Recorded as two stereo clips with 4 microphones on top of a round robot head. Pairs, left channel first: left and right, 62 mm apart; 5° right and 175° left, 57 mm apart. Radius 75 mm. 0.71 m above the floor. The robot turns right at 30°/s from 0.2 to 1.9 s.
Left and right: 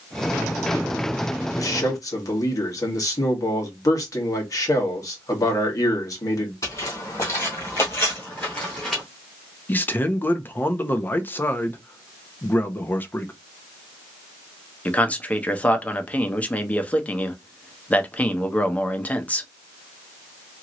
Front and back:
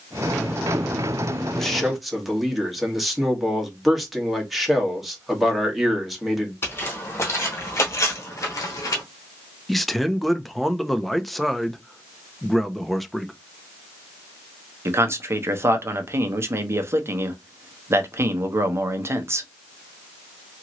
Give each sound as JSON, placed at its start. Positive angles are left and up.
{"t": 1.6, "sound": "a man speaking", "azimuth_deg": 75, "distance_m": 1.5}
{"t": 6.6, "sound": "footsteps", "azimuth_deg": 45, "distance_m": 1.8}
{"t": 9.7, "sound": "a man speaking", "azimuth_deg": 80, "distance_m": 0.6}
{"t": 14.8, "sound": "a man speaking", "azimuth_deg": 155, "distance_m": 0.8}